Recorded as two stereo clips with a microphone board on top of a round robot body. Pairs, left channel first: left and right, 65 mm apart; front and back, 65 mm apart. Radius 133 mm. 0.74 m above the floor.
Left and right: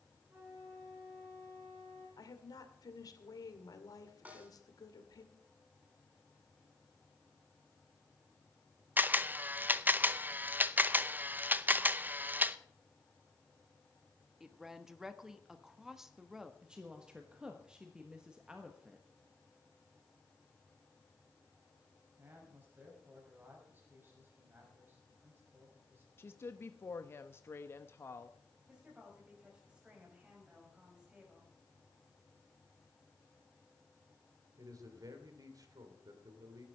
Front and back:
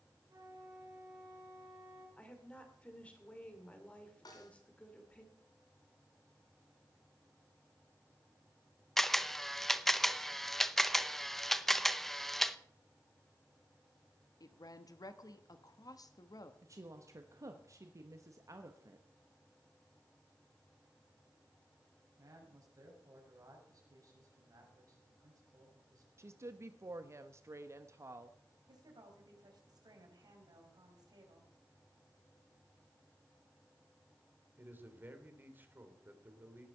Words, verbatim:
I have not finished weighing my life against the good or pain. It ran directly across the road. If she lost her cook, she'd be Missus Out of It. Man must therefore derive his uses from that which is the principle of his... She stood before him, straight and tall. Mister Balderby touched the spring of the handbell on his table. It is a very neat stroke that the relief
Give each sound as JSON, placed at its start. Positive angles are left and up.
{"t": 0.3, "sound": "a flute", "azimuth_deg": -150, "distance_m": 5.0}
{"t": 2.2, "sound": "a woman speaking", "azimuth_deg": 75, "distance_m": 2.5}
{"t": 4.2, "sound": "a snare drum", "azimuth_deg": -20, "distance_m": 3.0}
{"t": 9.0, "sound": "a camera shutter", "azimuth_deg": -80, "distance_m": 0.9}
{"t": 14.4, "sound": "a woman speaking", "azimuth_deg": -5, "distance_m": 1.4}
{"t": 16.6, "sound": "a woman speaking", "azimuth_deg": -160, "distance_m": 1.5}
{"t": 22.2, "sound": "a man speaking", "azimuth_deg": -150, "distance_m": 6.0}
{"t": 26.2, "sound": "a woman speaking", "azimuth_deg": 140, "distance_m": 0.9}
{"t": 28.7, "sound": "a woman speaking", "azimuth_deg": -165, "distance_m": 5.0}
{"t": 34.6, "sound": "a man speaking", "azimuth_deg": -115, "distance_m": 2.5}